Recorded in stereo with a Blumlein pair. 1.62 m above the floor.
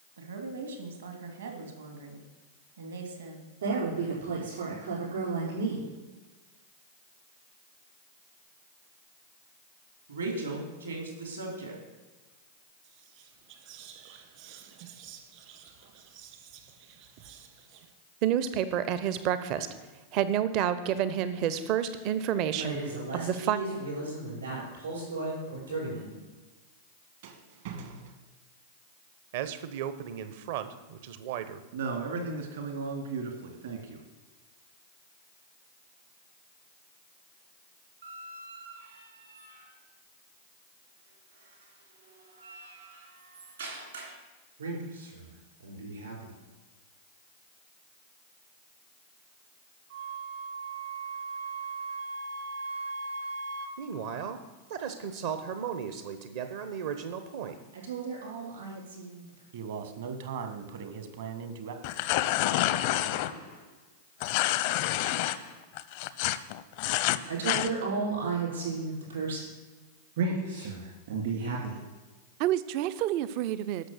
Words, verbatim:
But her relations thought her head was wandering, and they said, "There would be the place for a clever girl like me." Rachel changed the subject. The newspaper at his breakfast had no doubt given him his first information of the fun. You listen to that Tolstoy or Turgenev. As for the opening in front, which is wider. No, everything is coming along beautifully. Thank you. Drink, sir, and be happy. Meanwhile, let us consult harmoniously together on the original point. I told her all I had seen. He lost no time in putting his plan into action. I told her all I had seen of the person. Drink, sir, and be happy. I was dreadfully afraid of it.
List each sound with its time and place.
0.2 s a woman speaking: 65° right, 2.5 m
3.6 s a woman speaking: 60° right, 4 m
10.1 s a woman speaking: 70° right, 3.5 m
12.8 s whispering: 45° right, 1.4 m
18.2 s a woman speaking: 40° right, 0.7 m
22.6 s a man speaking: 65° right, 5.5 m
27.2 s a rattle: 55° right, 1.6 m
29.3 s a man speaking: 50° right, 0.9 m
31.7 s a man speaking: 60° right, 2.5 m
38.0 s a squeak: 65° right, 3.5 m
44.6 s a man speaking: 70° right, 6 m
49.9 s a flute: 55° right, 1.7 m
53.8 s a man speaking: 55° right, 0.9 m
57.7 s a woman speaking: 60° right, 3.5 m
59.5 s a man speaking: 55° right, 1.6 m
61.8 s tearing paper: 45° left, 0.6 m
67.3 s a woman speaking: 65° right, 5 m
70.2 s a man speaking: 60° right, 2.5 m
72.4 s a woman speaking: 45° right, 0.5 m